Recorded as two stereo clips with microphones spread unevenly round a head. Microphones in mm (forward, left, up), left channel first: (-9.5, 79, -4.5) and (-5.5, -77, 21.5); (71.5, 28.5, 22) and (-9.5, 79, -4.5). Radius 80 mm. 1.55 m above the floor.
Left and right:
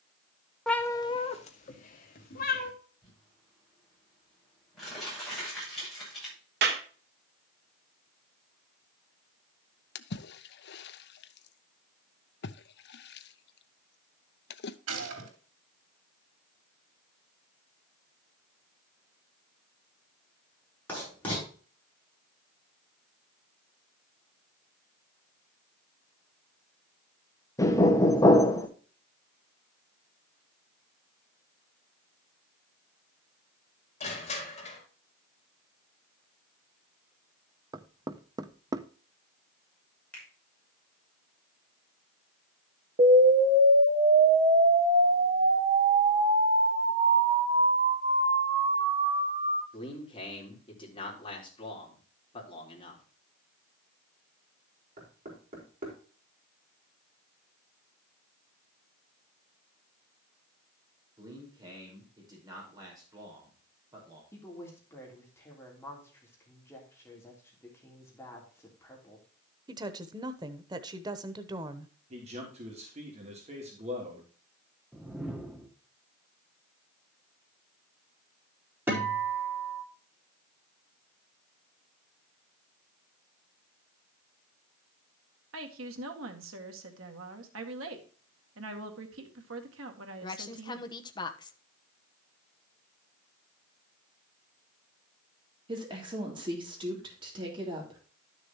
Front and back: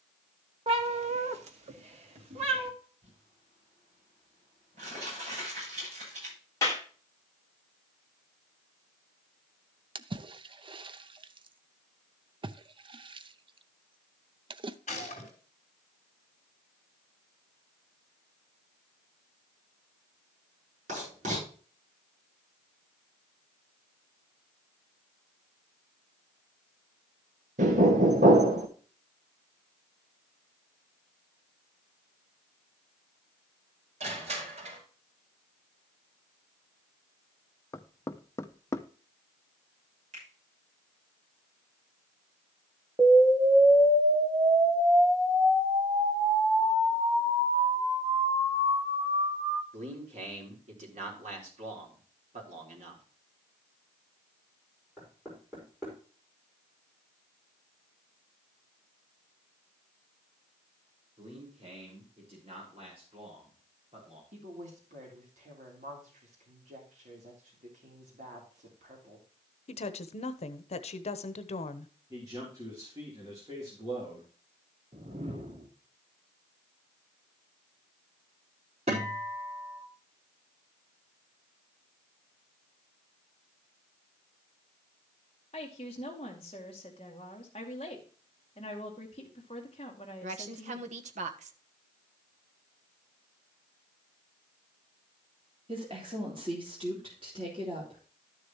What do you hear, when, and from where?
0.7 s a cat meowing: 170° right, 1.0 m; by 2.7 s 125° left, 2.5 m
3.0 s crumpling: straight behind, 8 m
6.6 s a clap: 95° right, 1.5 m
9.9 s a splash: 110° left, 0.7 m
14.9 s a gunshot: 85° right, 3 m
20.9 s writing: 175° left, 8 m
27.6 s knocking: 165° left, 1.4 m
34.0 s crushing: 145° left, 4.5 m
37.7 s knocking: 45° right, 0.5 m
40.1 s a finger snap: 175° left, 6 m
43.0 s an explosion: 135° right, 1.1 m
49.7 s a man speaking: 155° left, 3.5 m
55.0 s knocking: 130° right, 4 m
61.2 s a man speaking: 155° right, 4.5 m
64.3 s a woman speaking: 170° left, 3.5 m
69.7 s a woman speaking: 20° right, 0.9 m
72.1 s a man speaking: 140° right, 3 m
74.9 s a whoosh: 160° right, 1.3 m
78.9 s a guitar: 165° right, 4 m
85.5 s a woman speaking: 95° right, 1.9 m
90.2 s a woman speaking: 160° left, 1.1 m
95.7 s a woman speaking: 150° right, 3 m